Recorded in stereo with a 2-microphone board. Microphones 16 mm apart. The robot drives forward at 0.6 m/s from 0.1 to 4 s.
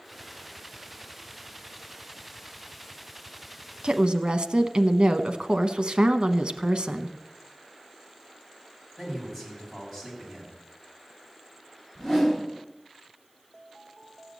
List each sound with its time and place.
3.8 s a woman speaking: 75° right (ahead or behind), 0.9 m; by 7.2 s 65° right (ahead or behind), 0.9 m
9.0 s a man speaking: 15° left (ahead or behind), 7.5 m
11.9 s a whoosh: 30° left (ahead or behind), 7.5 m